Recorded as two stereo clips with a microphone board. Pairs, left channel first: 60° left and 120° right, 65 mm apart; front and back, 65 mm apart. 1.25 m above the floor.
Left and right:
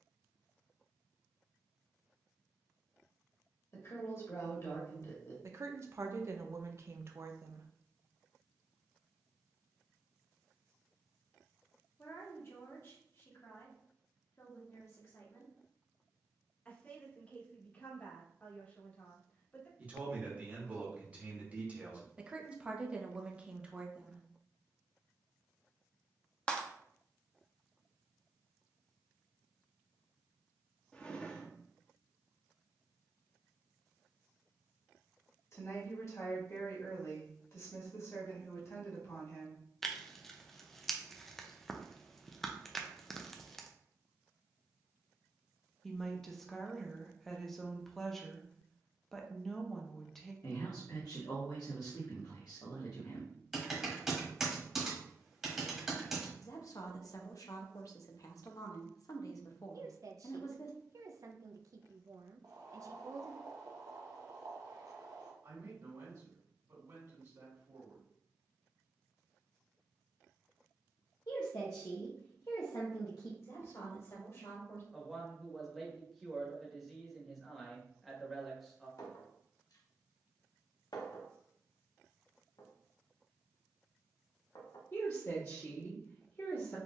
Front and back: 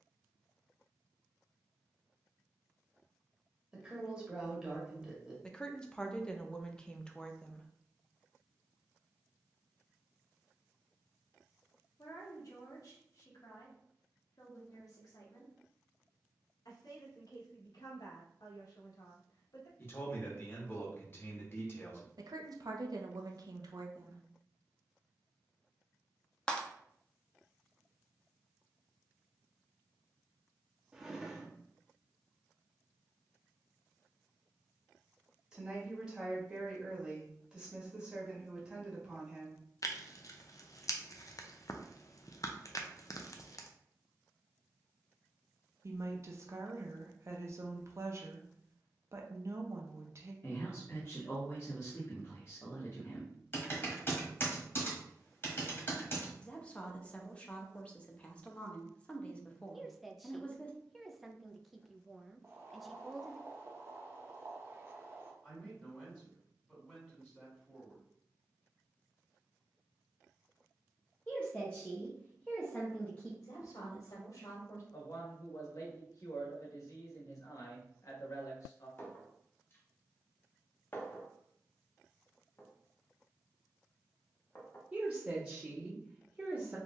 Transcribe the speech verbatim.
The colonel's brow darkened. The curtains parted and a woman came toward them. Where are you, George? She cried, filled with nervous excitement. I say this in case we become bad, Alyosha went on. But the... He told me that the envelope contained the details. The curtains parted and a woman came toward them. Tonight he retired very early, dismissed the servant who attended upon him. He might discard her at his own pleasure, but no one would take... A house pet should always have a sleeping place allotted to him. Zeb saw that several shod horses had passed along him some days before. Here, said she, and it was this... Here is something to keep you warm. And she folded... I made no answer, but went and stepped forward. Here, said she, here is something to keep... Zeb saw that several shod horses... Of one who was lately cured of a disease in his eye at the relics of... Here, said she, here is something...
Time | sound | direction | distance
3.7 | a woman speaking | 100° left | 1.7 m
5.4 | a woman speaking | 80° right | 0.6 m
12.0 | a woman speaking | 15° left | 1.2 m
16.6 | a woman speaking | 5° right | 1.4 m
19.8 | a man speaking | 55° right | 1.5 m
22.2 | a woman speaking | 170° left | 0.7 m
26.5 | breaking glass | 35° left | 0.6 m
30.9 | a drawer | 115° left | 0.7 m
35.5 | a woman speaking | 105° left | 1.6 m
39.8 | tearing paper | 25° right | 0.5 m
45.8 | a woman speaking | 145° left | 0.8 m
50.4 | a man speaking | 45° left | 1.0 m
53.5 | typing on a keyboard | 40° right | 1.4 m
56.4 | a woman speaking | 65° left | 0.8 m
59.7 | a woman speaking | 90° right | 0.6 m
62.4 | boiling | 130° right | 0.8 m
65.4 | a man speaking | 95° right | 1.9 m
71.3 | a woman speaking | 70° left | 0.9 m
73.4 | a woman speaking | 25° left | 2.5 m
74.9 | a man speaking | 30° right | 1.4 m
79.0 | a clink | 55° left | 0.8 m
84.9 | a woman speaking | 100° left | 1.4 m